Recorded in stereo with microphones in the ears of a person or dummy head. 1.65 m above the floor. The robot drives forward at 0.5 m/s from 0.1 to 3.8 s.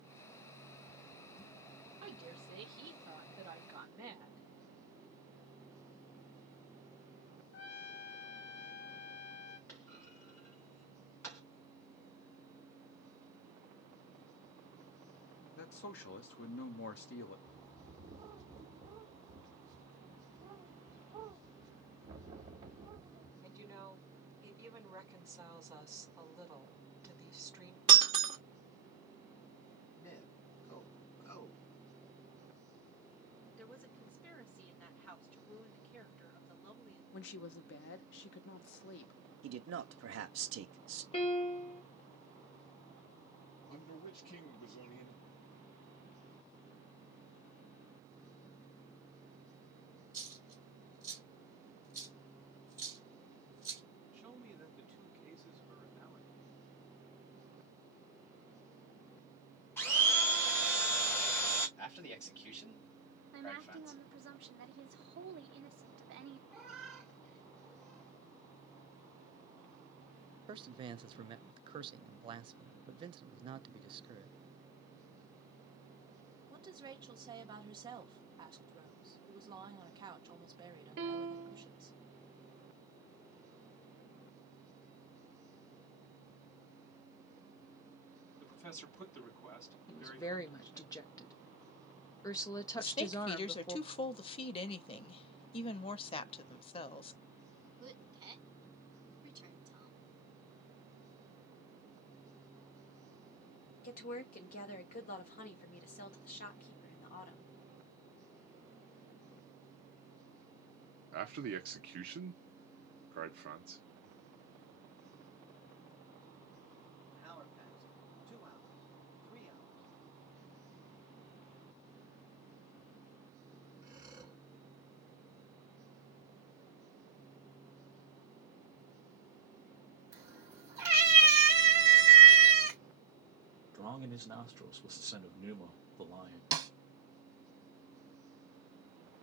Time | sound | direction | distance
2.0 | a woman speaking | 30° right (ahead or behind) | 1.0 m
7.5 | a trumpet | 60° left (ahead or behind) | 1.1 m
9.7 | a clunk | 15° left (ahead or behind) | 3 m
15.6 | a man speaking | 65° left (ahead or behind) | 0.8 m
17.5 | a bird | 20° right (ahead or behind) | 2 m
23.4 | a woman speaking | 10° right (ahead or behind) | 4 m
27.9 | breaking glass | 35° right (ahead or behind) | 1.8 m
30.0 | a man speaking | 15° left (ahead or behind) | 3 m
33.6 | a woman speaking | 5° left (ahead or behind) | 1.7 m
37.1 | a woman speaking | 65° left (ahead or behind) | 0.6 m
39.4 | a man speaking | 70° right (ahead or behind) | 1.1 m
41.1 | a piano | 35° left (ahead or behind) | 1.2 m
43.7 | a man speaking | 25° left (ahead or behind) | 2.5 m
50.1 | a dropped coin | 20° right (ahead or behind) | 2.5 m
54.1 | a man speaking | 5° right (ahead or behind) | 2.5 m
59.8 | a blender | 10° left (ahead or behind) | 1.5 m
61.8 | a man speaking | 15° left (ahead or behind) | 3 m
63.3 | a woman speaking | 65° right (ahead or behind) | 0.9 m
66.5 | a cat meowing | centre (ahead or behind) | 4 m
70.5 | a man speaking | 30° right (ahead or behind) | 0.6 m
76.5 | a woman speaking | 25° right (ahead or behind) | 1.2 m
81.0 | a piano | 65° right (ahead or behind) | 0.9 m
88.4 | a man speaking | 15° left (ahead or behind) | 3.5 m
89.9 | a woman speaking | 20° left (ahead or behind) | 0.7 m
92.8 | a woman speaking | 30° left (ahead or behind) | 0.6 m
97.8 | a woman speaking | 20° right (ahead or behind) | 3 m
103.8 | a woman speaking | 50° left (ahead or behind) | 1.1 m
111.1 | a man speaking | 55° right (ahead or behind) | 0.9 m
117.1 | a man speaking | 5° right (ahead or behind) | 3 m
123.8 | breathing | 10° right (ahead or behind) | 4 m
130.1 | a cat meowing | 10° right (ahead or behind) | 3 m
133.7 | a man speaking | 20° right (ahead or behind) | 0.9 m
136.5 | a snare drum | 25° right (ahead or behind) | 0.7 m